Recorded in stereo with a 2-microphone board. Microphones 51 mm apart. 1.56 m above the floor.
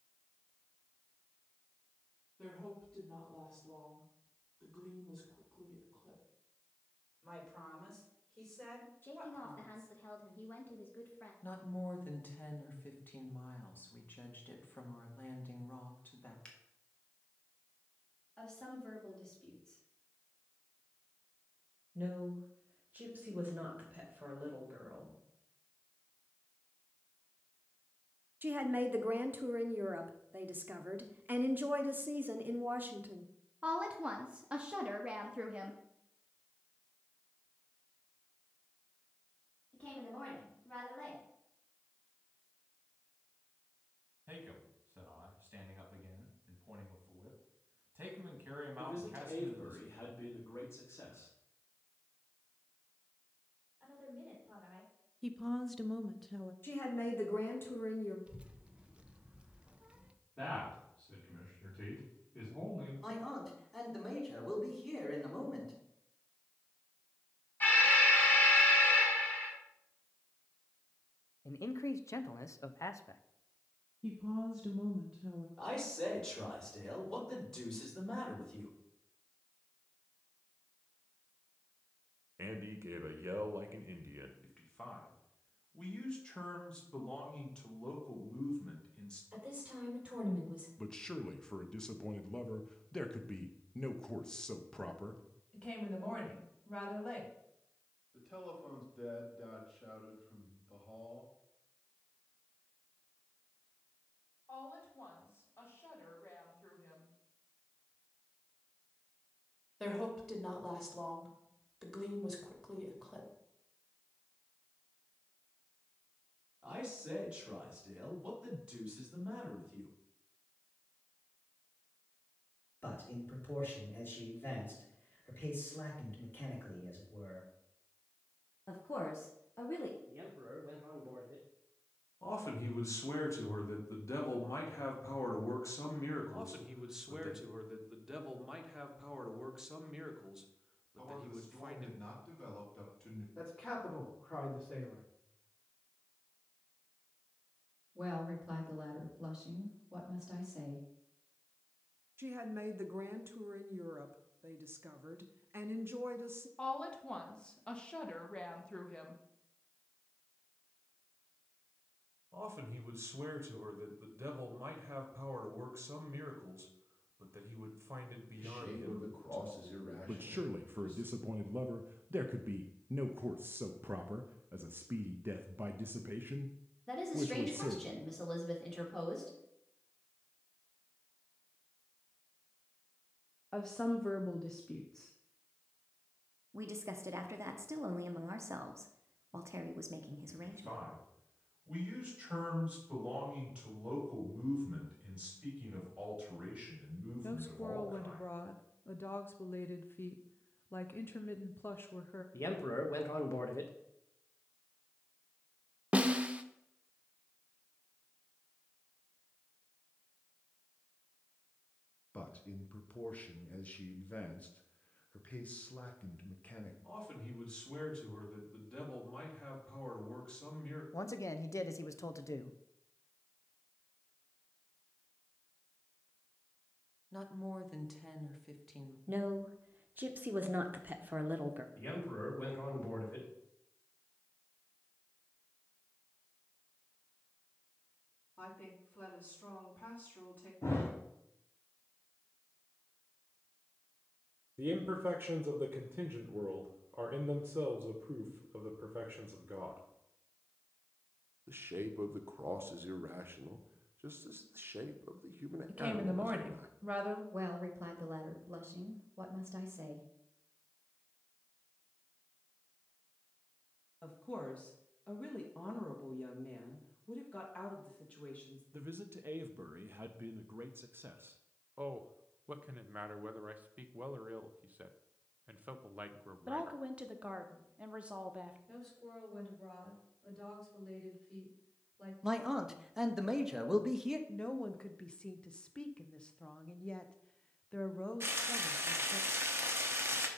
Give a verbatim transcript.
Their hope did not last long. The gleam was quickly eclipsed. My promise, he said. Shaking off the hands that held him, he went to his good friend. Not more than ten or fifteen miles, we judged it from our landing rock to that. Of some verbal disputes. No, Gypsy was not the pet for a little girl. She had made the grand tour in Europe, they discovered, and enjoyed a season in Washington. All at once, a shudder ran through him. It came in the morning, rather late. Take him, said I, standing up again and pointing with the whip. Take him and carry him out. The visit to Avebury had been a great success. Another minute, thought I. He paused a moment, however. She had made the grand tour in Europe. That, said Commissioner Tate, is only... My aunt and the Major will be here in a moment. An increased gentleness of aspect. He paused a moment, however. I say, Trysdale, what the deuce is the matter with you? Andy gave a yell like an Indian. fifty-five. We use terms belonging to local movement instead. At this time, a tournament was... But surely, for a disappointed lover, there could be no course so proper. It came in the morning, rather late. The telephone's dead, Dot shouted from the hall. All at once, a shudder ran through him. Their hope did not last long. The gleam was quickly eclipsed. I say, Trysdale, what the deuce is the matter with you? But in proportion as she advanced, her pace slackened mechanically, as it were. Of course, a really... The Emperor went on board it. Often he would swear to her that the devil might have power to work some miracles. Often he would swear to her that the devil might have power to work some miracles, but that he would find it not developed up to new. That's capital, cried the sailor. Well, replied the latter, blushing, what must I say? She had made the grand tour in Europe, they discovered, and enjoyed a... All at once, a shudder ran through him. Often he would swear to her that the devil might have power to work some miracles, but that he would find it beyond him. The shape of the cross is irrational. But surely, for a disappointed lover, there could be no course so proper as a speedy death by dissipation. That is a Which strange question, certain. Miss Elizabeth interposed. Of some verbal disputes. We discussed it after that, still only among ourselves, while Terry was making his arrangements. Five. We use terms belonging to local movement in speaking of alteration and movement. No squirrel went abroad. The dog's belated feet, like intermittent plush, were hurt. The Emperor went on board of it. But in proportion as she advanced, her pace slackened mechanically. Often he would swear to her that the devil might have power to work some miracle. Once again, he did as he was told to do. Not more than ten or fifteen. No, Gypsy was not the pet for a little girl. The Emperor went on board of it. I think Fleda's strong pastoral technique. The imperfections of the contingent world are in themselves a proof of the perfections of God. The shape of the cross is irrational, just as the shape of the human animal. It came in the morning, rather. Well, replied the latter, blushing, what must I say? Of course, a really honorable young man would have got out of the situations. The visit to Avebury had been a great success. Oh, what can it matter whether I speak well or ill, he said, and felt the light grow brighter. But I'll go into the garden and resolve after. No squirrel went abroad, a dog's belated feet, like... My aunt and the Major will be here. No one could be seen to speak in this throng, and yet there arose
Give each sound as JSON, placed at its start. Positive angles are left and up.
{"t": 2.4, "sound": "a woman speaking", "side_deg": 10, "distance_m": 5.0}
{"t": 7.2, "sound": "a woman speaking", "side_deg": 5, "distance_m": 4.5}
{"t": 9.0, "sound": "a woman speaking", "side_deg": 40, "distance_m": 2.0}
{"t": 11.4, "sound": "a woman speaking", "side_deg": 40, "distance_m": 1.8}
{"t": 16.4, "sound": "a finger snap", "side_deg": 15, "distance_m": 1.6}
{"t": 18.4, "sound": "a woman speaking", "side_deg": 10, "distance_m": 4.0}
{"t": 21.9, "sound": "a woman speaking", "side_deg": -35, "distance_m": 2.5}
{"t": 28.4, "sound": "a woman speaking", "side_deg": -35, "distance_m": 0.9}
{"t": 33.6, "sound": "a woman speaking", "side_deg": -20, "distance_m": 0.8}
{"t": 39.7, "sound": "a woman speaking", "side_deg": 20, "distance_m": 3.0}
{"t": 44.3, "sound": "a man speaking", "side_deg": -40, "distance_m": 2.5}
{"t": 48.8, "sound": "a man speaking", "side_deg": 65, "distance_m": 3.0}
{"t": 53.8, "sound": "a woman speaking", "side_deg": -20, "distance_m": 4.5}
{"t": 55.2, "sound": "a woman speaking", "side_deg": 5, "distance_m": 0.8}
{"t": 56.6, "sound": "a woman speaking", "side_deg": 45, "distance_m": 2.0}
{"t": 58.3, "sound": "a child speaking", "side_deg": -20, "distance_m": 0.7}
{"t": 60.4, "sound": "a man speaking", "side_deg": 5, "distance_m": 4.0}
{"t": 63.0, "sound": "a man speaking", "side_deg": 5, "distance_m": 3.5}
{"t": 67.6, "sound": "an alarm", "side_deg": 35, "distance_m": 4.0}
{"t": 71.5, "sound": "a man speaking", "side_deg": 75, "distance_m": 0.6}
{"t": 74.0, "sound": "a woman speaking", "side_deg": -15, "distance_m": 0.9}
{"t": 75.6, "sound": "a man speaking", "side_deg": 10, "distance_m": 4.0}
{"t": 82.4, "sound": "a man speaking", "side_deg": -60, "distance_m": 1.0}
{"t": 84.4, "sound": "a man speaking", "side_deg": 15, "distance_m": 1.9}
{"t": 89.3, "sound": "a woman speaking", "side_deg": -20, "distance_m": 4.0}
{"t": 90.8, "sound": "a man speaking", "side_deg": 15, "distance_m": 0.9}
{"t": 95.5, "sound": "a woman speaking", "side_deg": 15, "distance_m": 4.0}
{"t": 98.1, "sound": "a man speaking", "side_deg": 10, "distance_m": 3.5}
{"t": 104.5, "sound": "a woman speaking", "side_deg": 50, "distance_m": 4.0}
{"t": 109.8, "sound": "a woman speaking", "side_deg": 5, "distance_m": 2.5}
{"t": 116.6, "sound": "a man speaking", "side_deg": -20, "distance_m": 3.0}
{"t": 122.8, "sound": "a man speaking", "side_deg": 45, "distance_m": 4.0}
{"t": 128.7, "sound": "a woman speaking", "side_deg": 60, "distance_m": 1.5}
{"t": 130.1, "sound": "a man speaking", "side_deg": -45, "distance_m": 1.4}
{"t": 132.2, "sound": "a man speaking", "side_deg": 80, "distance_m": 2.0}
{"t": 136.3, "sound": "a man speaking", "side_deg": -10, "distance_m": 1.3}
{"t": 141.0, "sound": "a man speaking", "side_deg": 15, "distance_m": 3.5}
{"t": 143.3, "sound": "a man speaking", "side_deg": 20, "distance_m": 3.0}
{"t": 147.9, "sound": "a woman speaking", "side_deg": -10, "distance_m": 3.5}
{"t": 152.2, "sound": "a woman speaking", "side_deg": -50, "distance_m": 1.0}
{"t": 156.6, "sound": "a woman speaking", "side_deg": 20, "distance_m": 1.2}
{"t": 162.3, "sound": "a man speaking", "side_deg": -55, "distance_m": 1.5}
{"t": 168.4, "sound": "a man speaking", "side_deg": 35, "distance_m": 3.0}
{"t": 170.1, "sound": "a man speaking", "side_deg": -45, "distance_m": 0.6}
{"t": 176.9, "sound": "a woman speaking", "side_deg": 10, "distance_m": 2.0}
{"t": 183.5, "sound": "a woman speaking", "side_deg": 10, "distance_m": 0.7}
{"t": 186.5, "sound": "a woman speaking", "side_deg": -65, "distance_m": 0.8}
{"t": 190.3, "sound": "a man speaking", "side_deg": -20, "distance_m": 5.5}
{"t": 197.2, "sound": "a woman speaking", "side_deg": 45, "distance_m": 0.6}
{"t": 202.3, "sound": "a man speaking", "side_deg": 65, "distance_m": 1.2}
{"t": 205.9, "sound": "a snare drum", "side_deg": -25, "distance_m": 0.6}
{"t": 212.1, "sound": "a man speaking", "side_deg": 25, "distance_m": 1.0}
{"t": 216.8, "sound": "a man speaking", "side_deg": 15, "distance_m": 3.0}
{"t": 220.9, "sound": "a man speaking", "side_deg": 85, "distance_m": 0.7}
{"t": 227.1, "sound": "a woman speaking", "side_deg": 0, "distance_m": 1.2}
{"t": 229.1, "sound": "a woman speaking", "side_deg": -35, "distance_m": 0.9}
{"t": 231.8, "sound": "a man speaking", "side_deg": 45, "distance_m": 4.0}
{"t": 238.4, "sound": "a woman speaking", "side_deg": 35, "distance_m": 3.5}
{"t": 240.6, "sound": "a thud", "side_deg": 60, "distance_m": 2.5}
{"t": 244.6, "sound": "a man speaking", "side_deg": -40, "distance_m": 1.0}
{"t": 251.5, "sound": "a man speaking", "side_deg": -50, "distance_m": 0.9}
{"t": 255.7, "sound": "a woman speaking", "side_deg": -25, "distance_m": 1.3}
{"t": 257.3, "sound": "a woman speaking", "side_deg": -55, "distance_m": 1.5}
{"t": 264.0, "sound": "a woman speaking", "side_deg": 25, "distance_m": 1.7}
{"t": 268.7, "sound": "a man speaking", "side_deg": -45, "distance_m": 0.7}
{"t": 271.8, "sound": "a man speaking", "side_deg": -30, "distance_m": 0.7}
{"t": 276.5, "sound": "a woman speaking", "side_deg": -25, "distance_m": 0.9}
{"t": 278.7, "sound": "a woman speaking", "side_deg": 0, "distance_m": 5.5}
{"t": 282.2, "sound": "a man speaking", "side_deg": -10, "distance_m": 0.7}
{"t": 284.3, "sound": "a woman speaking", "side_deg": 20, "distance_m": 0.7}
{"t": 288.2, "sound": "frying", "side_deg": -50, "distance_m": 1.0}